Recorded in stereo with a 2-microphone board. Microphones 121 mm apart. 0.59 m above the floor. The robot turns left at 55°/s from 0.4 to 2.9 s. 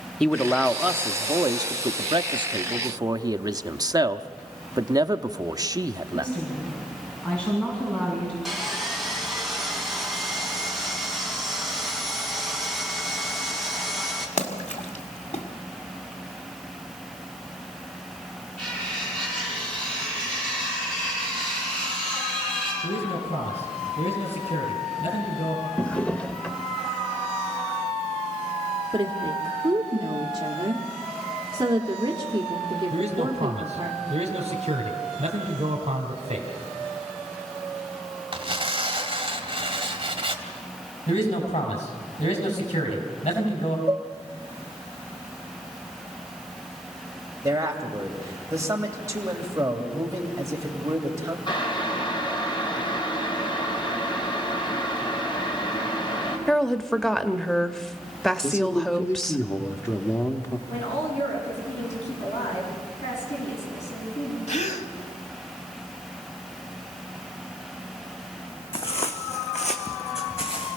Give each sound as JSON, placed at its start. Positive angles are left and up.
{"t": 0.2, "sound": "a man speaking", "azimuth_deg": 10, "distance_m": 0.7}
{"t": 6.1, "sound": "a woman speaking", "side_deg": 10, "distance_m": 5.5}
{"t": 8.4, "sound": "sawing", "side_deg": 0, "distance_m": 3.5}
{"t": 14.4, "sound": "a splash", "side_deg": 85, "distance_m": 1.9}
{"t": 18.6, "sound": "cutlery clinking", "side_deg": 10, "distance_m": 9.0}
{"t": 22.8, "sound": "a man speaking", "side_deg": 60, "distance_m": 6.0}
{"t": 25.8, "sound": "a drawer", "side_deg": 10, "distance_m": 1.1}
{"t": 28.9, "sound": "a woman speaking", "side_deg": -35, "distance_m": 1.6}
{"t": 32.9, "sound": "a man speaking", "side_deg": -60, "distance_m": 2.0}
{"t": 38.3, "sound": "tearing paper", "side_deg": -45, "distance_m": 1.8}
{"t": 41.1, "sound": "a man speaking", "side_deg": 70, "distance_m": 5.0}
{"t": 43.9, "sound": "dishes clattering", "side_deg": -30, "distance_m": 1.1}
{"t": 47.4, "sound": "a man speaking", "side_deg": -25, "distance_m": 3.0}
{"t": 51.5, "sound": "boiling", "side_deg": 40, "distance_m": 3.0}
{"t": 56.5, "sound": "a woman speaking", "side_deg": 5, "distance_m": 0.9}
{"t": 58.4, "sound": "a man speaking", "side_deg": 20, "distance_m": 1.3}
{"t": 60.7, "sound": "a woman speaking", "side_deg": 75, "distance_m": 7.0}
{"t": 64.5, "sound": "a gasp", "side_deg": 75, "distance_m": 1.1}
{"t": 68.7, "sound": "footsteps", "side_deg": 50, "distance_m": 1.8}